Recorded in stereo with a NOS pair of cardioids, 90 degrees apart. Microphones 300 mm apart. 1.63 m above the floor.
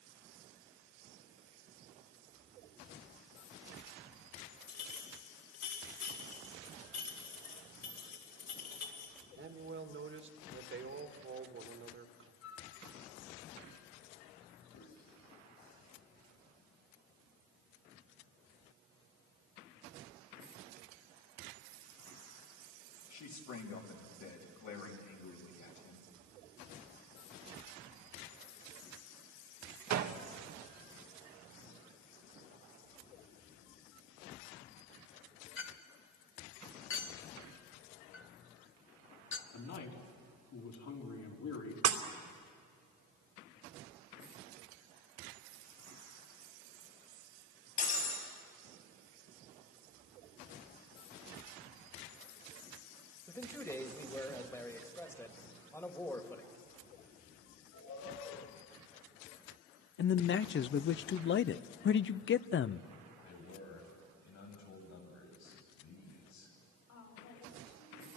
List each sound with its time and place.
4.7 s a clink: 60° left, 4 m
9.4 s a man speaking: 40° right, 2 m
12.4 s a flute: 65° left, 7 m
14.7 s writing: 65° left, 8.5 m
23.1 s a man speaking: 70° left, 4.5 m
29.9 s a gunshot: 65° right, 1.7 m
35.6 s a clink: 45° left, 1.5 m
39.5 s a man speaking: 60° left, 4.5 m
41.8 s breaking glass: 65° right, 3 m
47.8 s breaking glass: 60° left, 8 m
53.3 s a man speaking: 10° left, 2 m
57.7 s a bird: 60° left, 8 m
60.0 s a man speaking: 40° left, 0.7 m
63.2 s a man speaking: 65° left, 9 m
66.9 s a woman speaking: 70° left, 8.5 m